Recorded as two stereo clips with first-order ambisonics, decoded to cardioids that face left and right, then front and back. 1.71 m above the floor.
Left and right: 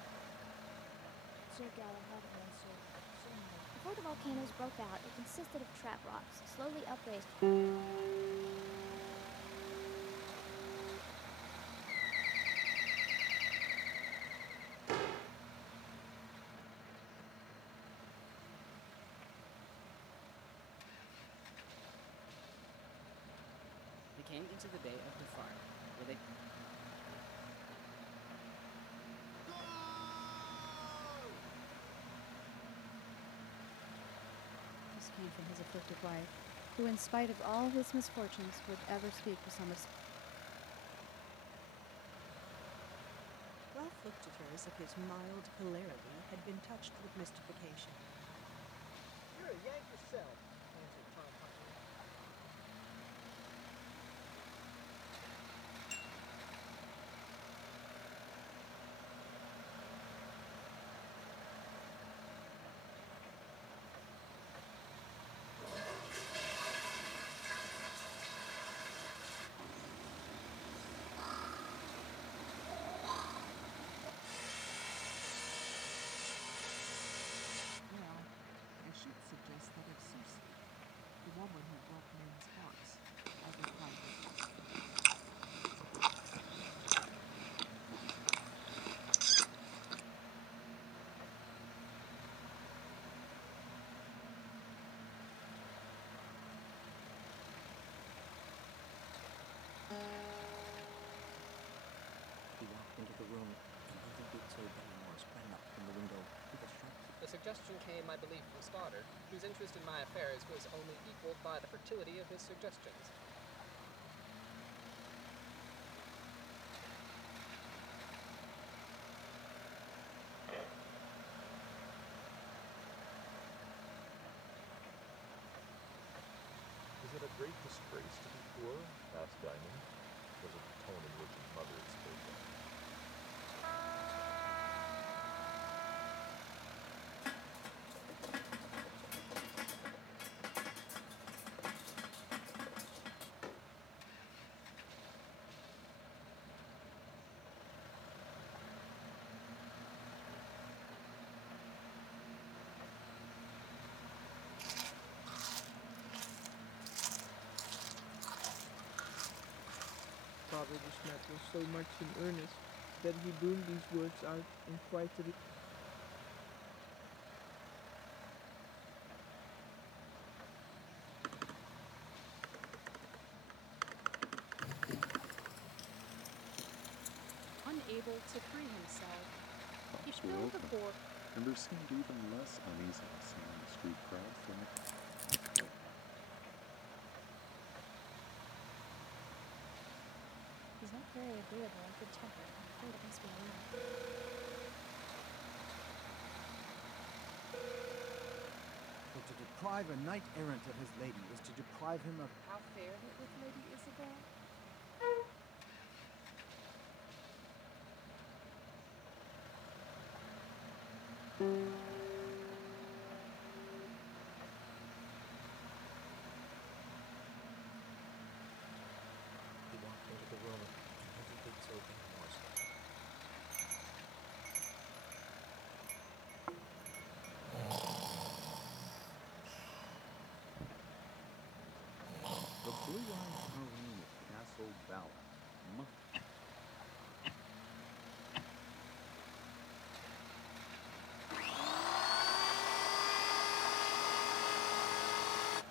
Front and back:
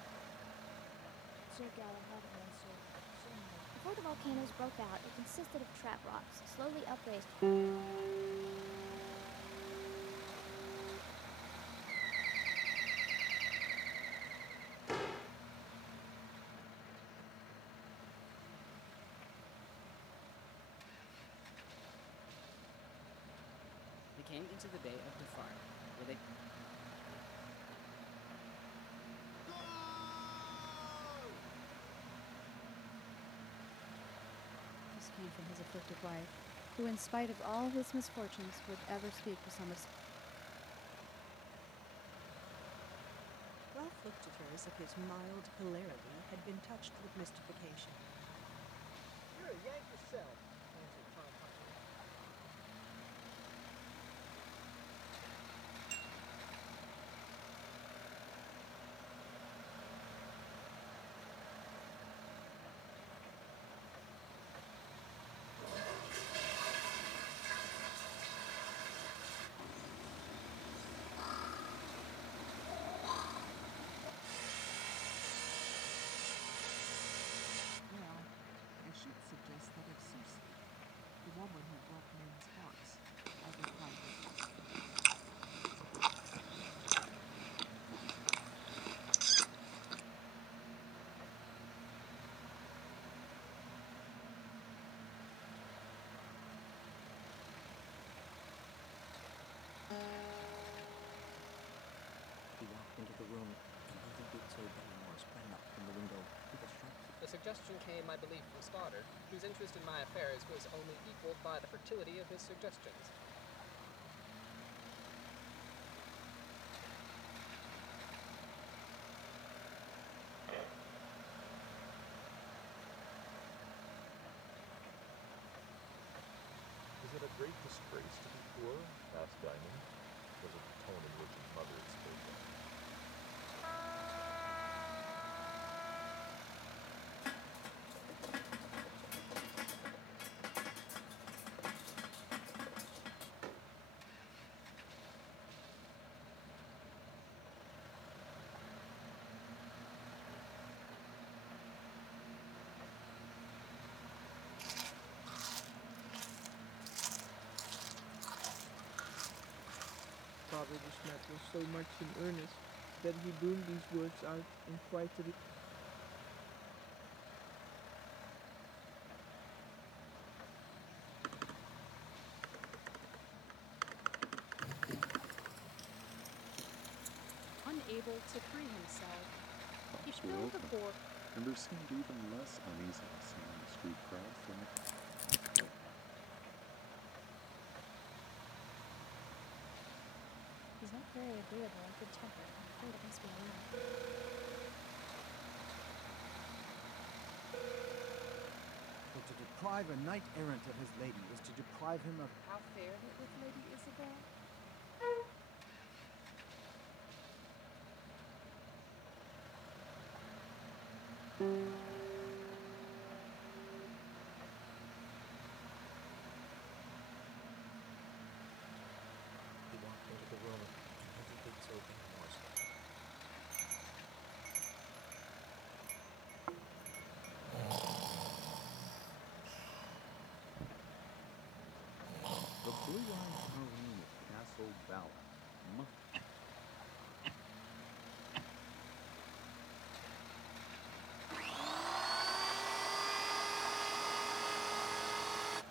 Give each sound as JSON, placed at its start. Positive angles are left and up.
{"t": 1.5, "sound": "a woman speaking", "azimuth_deg": 35}
{"t": 3.8, "sound": "a woman speaking", "azimuth_deg": -175}
{"t": 7.4, "sound": "a piano", "azimuth_deg": -120}
{"t": 11.9, "sound": "a bird", "azimuth_deg": 130}
{"t": 14.9, "sound": "a door slam", "azimuth_deg": -85}
{"t": 24.2, "sound": "a man speaking", "azimuth_deg": -50}
{"t": 29.4, "sound": "a shout", "azimuth_deg": -45}
{"t": 35.0, "sound": "a woman speaking", "azimuth_deg": 80}
{"t": 43.7, "sound": "a woman speaking", "azimuth_deg": -135}
{"t": 49.3, "sound": "a man speaking", "azimuth_deg": 120}
{"t": 55.9, "sound": "a clink", "azimuth_deg": 165}
{"t": 65.6, "sound": "a toilet flushing", "azimuth_deg": -170}
{"t": 69.6, "sound": "laughter", "azimuth_deg": -25}
{"t": 74.2, "sound": "hammering", "azimuth_deg": 180}
{"t": 77.9, "sound": "a woman speaking", "azimuth_deg": -115}
{"t": 83.3, "sound": "chewing", "azimuth_deg": -130}
{"t": 99.9, "sound": "a guitar", "azimuth_deg": 20}
{"t": 102.6, "sound": "a man speaking", "azimuth_deg": -60}
{"t": 107.2, "sound": "a man speaking", "azimuth_deg": -40}
{"t": 120.5, "sound": "a pop", "azimuth_deg": -175}
{"t": 127.0, "sound": "a man speaking", "azimuth_deg": -160}
{"t": 133.6, "sound": "a trumpet", "azimuth_deg": -80}
{"t": 137.2, "sound": "dishes clattering", "azimuth_deg": 40}
{"t": 143.4, "sound": "a door slam", "azimuth_deg": 150}
{"t": 154.6, "sound": "chewing", "azimuth_deg": -125}
{"t": 160.5, "sound": "a woman speaking", "azimuth_deg": 130}
{"t": 171.2, "sound": "typing on a keyboard", "azimuth_deg": -140}
{"t": 174.6, "sound": "running footsteps", "azimuth_deg": 75}
{"t": 177.7, "sound": "a woman speaking", "azimuth_deg": -55}
{"t": 179.9, "sound": "a man speaking", "azimuth_deg": 110}
{"t": 184.8, "sound": "a crack", "azimuth_deg": 0}
{"t": 190.8, "sound": "a woman speaking", "azimuth_deg": -40}
{"t": 193.7, "sound": "a phone ringing", "azimuth_deg": -160}
{"t": 199.1, "sound": "a man speaking", "azimuth_deg": -145}
{"t": 202.4, "sound": "a woman speaking", "azimuth_deg": -25}
{"t": 205.0, "sound": "a flute", "azimuth_deg": 70}
{"t": 211.4, "sound": "a piano", "azimuth_deg": 130}
{"t": 219.7, "sound": "a man speaking", "azimuth_deg": -150}
{"t": 222.6, "sound": "a bell", "azimuth_deg": -140}
{"t": 226.5, "sound": "snoring", "azimuth_deg": -155}
{"t": 232.6, "sound": "a man speaking", "azimuth_deg": 0}
{"t": 236.1, "sound": "a whoosh", "azimuth_deg": 135}
{"t": 241.3, "sound": "a blender", "azimuth_deg": 105}